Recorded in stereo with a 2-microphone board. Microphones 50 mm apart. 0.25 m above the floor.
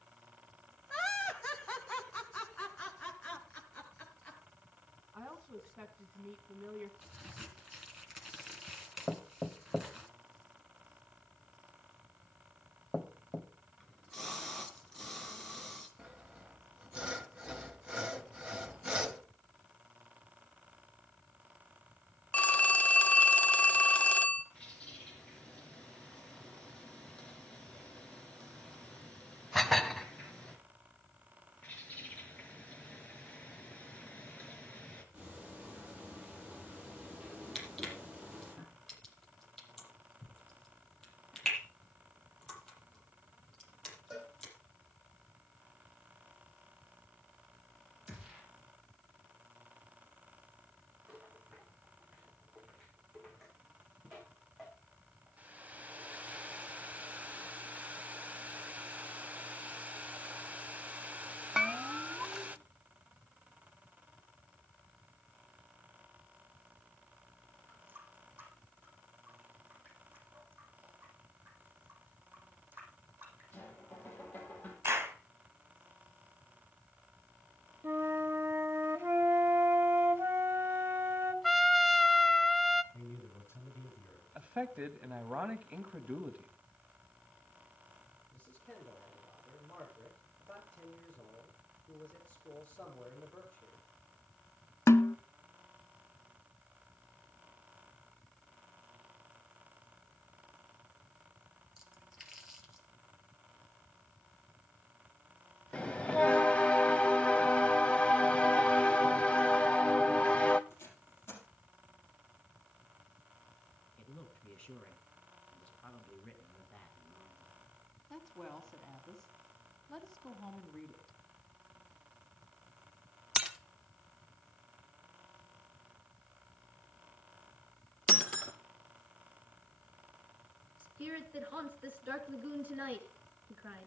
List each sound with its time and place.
0.9 s laughter: 20° left (ahead or behind), 1.3 m; by 4.4 s 25° left (ahead or behind), 5 m
5.1 s a woman speaking: 25° right (ahead or behind), 2.5 m
7.0 s a crack: 10° right (ahead or behind), 3 m
9.1 s knocking: 20° left (ahead or behind), 1.1 m
13.8 s a splash: 5° left (ahead or behind), 2.5 m
16.0 s sawing: 20° right (ahead or behind), 1.3 m
22.3 s a phone ringing: 30° left (ahead or behind), 0.8 m
24.5 s a bird: 20° left (ahead or behind), 5 m
29.6 s dishes clattering: 5° left (ahead or behind), 1.0 m
31.6 s a bird: 30° left (ahead or behind), 3 m
35.1 s ticking: 25° right (ahead or behind), 9 m
37.5 s crushing: 10° left (ahead or behind), 7.5 m
44.1 s a cowbell: 10° right (ahead or behind), 6.5 m
48.1 s a gunshot: 15° right (ahead or behind), 7.5 m
51.1 s a rattle: centre (ahead or behind), 8 m
55.4 s a hair dryer: 30° right (ahead or behind), 0.6 m
61.6 s a bell: 10° right (ahead or behind), 0.5 m
67.7 s a running tap: 40° right (ahead or behind), 6 m
73.5 s knocking: 35° left (ahead or behind), 6 m
74.8 s a clap: 60° right (ahead or behind), 2 m
77.8 s a flute: 55° right (ahead or behind), 1.2 m
81.4 s a trumpet: centre (ahead or behind), 0.6 m
82.9 s a man speaking: 60° left (ahead or behind), 5 m
84.3 s a man speaking: 30° right (ahead or behind), 1.1 m
88.3 s a man speaking: 25° left (ahead or behind), 6 m
94.9 s a snare drum: 75° left (ahead or behind), 0.6 m
101.8 s a splash: 10° right (ahead or behind), 2.5 m
105.7 s a bell: 25° left (ahead or behind), 0.7 m
110.7 s tape being pulled: 50° left (ahead or behind), 5 m
114.0 s a man speaking: 20° left (ahead or behind), 3 m
118.1 s a woman speaking: 15° left (ahead or behind), 2 m
123.4 s breaking glass: 15° right (ahead or behind), 1.5 m
128.1 s breaking glass: 25° left (ahead or behind), 1.9 m
130.8 s a woman speaking: 35° right (ahead or behind), 2.5 m